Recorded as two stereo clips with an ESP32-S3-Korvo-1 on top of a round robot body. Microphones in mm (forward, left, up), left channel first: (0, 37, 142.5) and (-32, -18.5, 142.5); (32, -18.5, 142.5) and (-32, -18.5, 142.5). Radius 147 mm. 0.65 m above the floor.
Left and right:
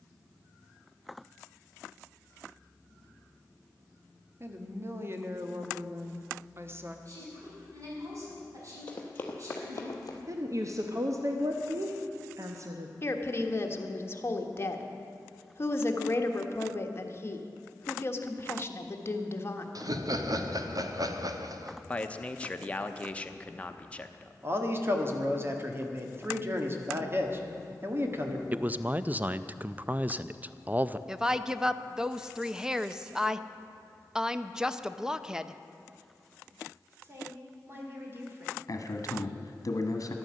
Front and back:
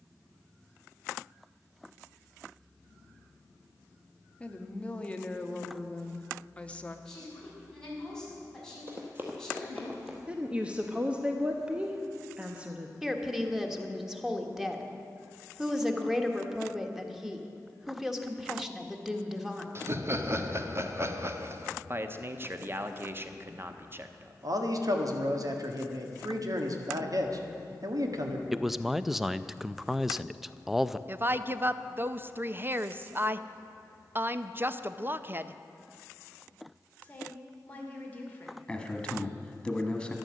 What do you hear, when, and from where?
4.4 s a woman speaking: 70° right, 1.3 m
7.0 s a woman speaking: 80° right, 5.5 m
8.9 s running footsteps: 125° left, 1.3 m; by 10.2 s 95° left, 1.3 m
10.3 s a woman speaking: 110° right, 1.1 m
13.0 s a woman speaking: 100° left, 1.6 m
19.8 s laughter: 135° right, 1.3 m
21.9 s a man speaking: 130° left, 1.0 m
24.4 s a man speaking: 170° right, 1.6 m
28.5 s a man speaking: 100° right, 0.5 m
31.1 s a woman speaking: 165° left, 0.7 m
37.0 s a woman speaking: 65° right, 3 m
38.7 s a man speaking: 75° left, 1.6 m